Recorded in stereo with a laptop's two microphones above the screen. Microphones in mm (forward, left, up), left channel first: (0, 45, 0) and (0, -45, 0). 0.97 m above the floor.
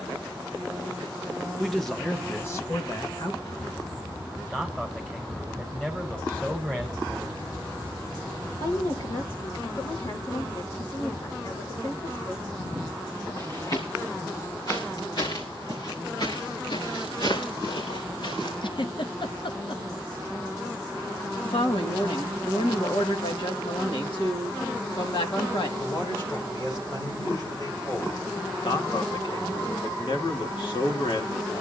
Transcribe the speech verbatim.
We desire this or that outcome. Dot thought the kangaroo had never looked so grand to her. Finally, I could not speak. I put my hands in my head, teasing and touching her, whispering for close. The following morning, the women were ordered by Giancarlo to come back on Friday. The water struck me as unusually cold. Dot thought the kangaroo had never looked so grand.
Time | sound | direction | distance
1.6 | a man speaking | 5° right (ahead or behind) | 1.0 m
4.5 | a man speaking | 10° left (ahead or behind) | 4 m
8.6 | a woman speaking | 70° left (ahead or behind) | 3 m
12.5 | footsteps | 35° left (ahead or behind) | 4 m
18.6 | a giggle | 65° left (ahead or behind) | 0.5 m
21.4 | a woman speaking | 70° left (ahead or behind) | 1.8 m
25.8 | a man speaking | 45° left (ahead or behind) | 4.5 m
28.6 | a man speaking | 70° left (ahead or behind) | 2.5 m